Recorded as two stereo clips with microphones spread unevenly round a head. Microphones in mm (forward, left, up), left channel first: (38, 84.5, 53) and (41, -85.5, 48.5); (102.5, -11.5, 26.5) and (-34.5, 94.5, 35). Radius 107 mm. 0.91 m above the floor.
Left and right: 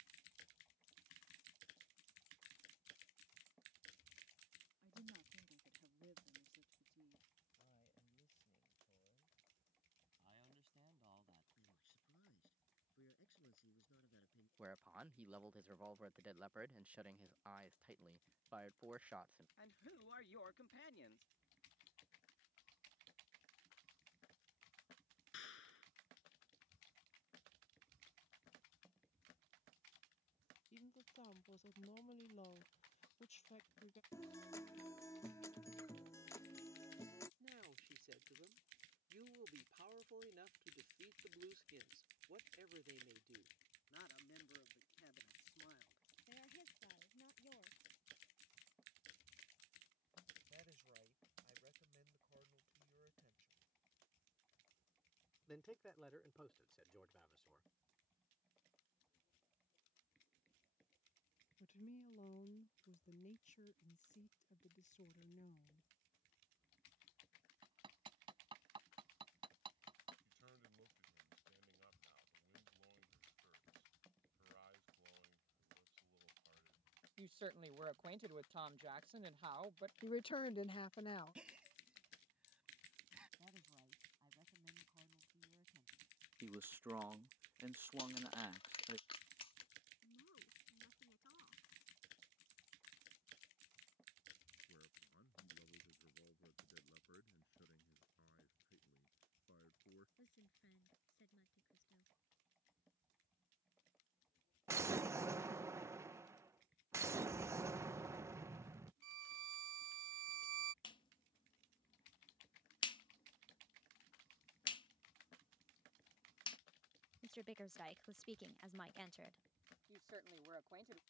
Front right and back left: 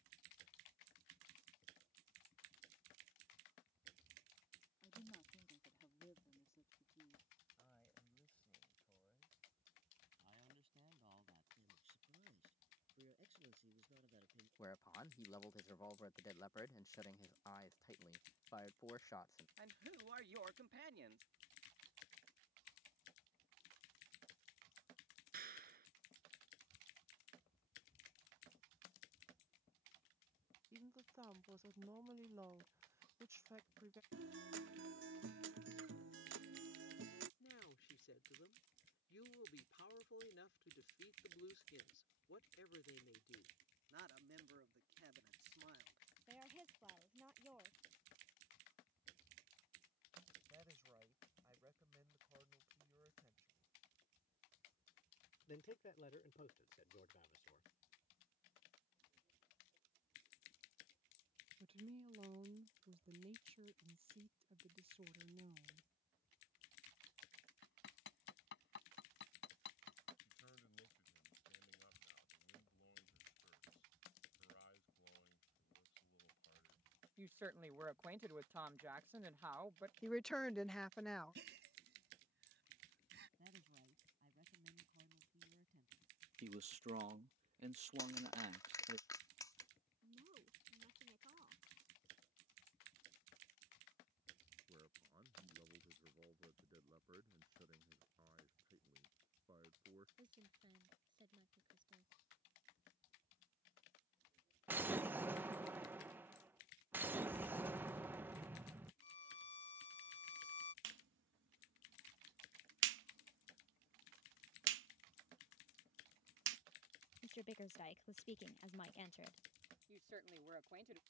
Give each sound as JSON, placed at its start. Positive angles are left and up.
{"t": 4.8, "sound": "a woman speaking", "azimuth_deg": -110}
{"t": 7.6, "sound": "a man speaking", "azimuth_deg": 45}
{"t": 10.2, "sound": "a man speaking", "azimuth_deg": -150}
{"t": 11.6, "sound": "a man speaking", "azimuth_deg": 90}
{"t": 14.6, "sound": "a man speaking", "azimuth_deg": -25}
{"t": 19.6, "sound": "a man speaking", "azimuth_deg": 115}
{"t": 25.3, "sound": "a clap", "azimuth_deg": 110}
{"t": 30.7, "sound": "a woman speaking", "azimuth_deg": 70}
{"t": 34.1, "sound": "a guitar", "azimuth_deg": 165}
{"t": 37.4, "sound": "a woman speaking", "azimuth_deg": -55}
{"t": 43.9, "sound": "a man speaking", "azimuth_deg": 120}
{"t": 46.3, "sound": "a woman speaking", "azimuth_deg": 60}
{"t": 50.5, "sound": "a woman speaking", "azimuth_deg": -140}
{"t": 55.5, "sound": "a man speaking", "azimuth_deg": 5}
{"t": 61.6, "sound": "a woman speaking", "azimuth_deg": 100}
{"t": 67.6, "sound": "hammering", "azimuth_deg": -25}
{"t": 70.2, "sound": "a man speaking", "azimuth_deg": -75}
{"t": 77.2, "sound": "a woman speaking", "azimuth_deg": -140}
{"t": 80.0, "sound": "a woman speaking", "azimuth_deg": 45}
{"t": 81.3, "sound": "a gasp", "azimuth_deg": -175}
{"t": 83.4, "sound": "a woman speaking", "azimuth_deg": -160}
{"t": 86.4, "sound": "a man speaking", "azimuth_deg": -165}
{"t": 88.0, "sound": "crushing", "azimuth_deg": 35}
{"t": 90.0, "sound": "a woman speaking", "azimuth_deg": 90}
{"t": 94.7, "sound": "a man speaking", "azimuth_deg": 75}
{"t": 100.2, "sound": "a woman speaking", "azimuth_deg": 80}
{"t": 104.7, "sound": "an explosion", "azimuth_deg": -145}
{"t": 109.0, "sound": "a violin", "azimuth_deg": -105}
{"t": 110.8, "sound": "a clap", "azimuth_deg": 155}
{"t": 117.2, "sound": "a woman speaking", "azimuth_deg": 5}
{"t": 119.9, "sound": "a woman speaking", "azimuth_deg": -160}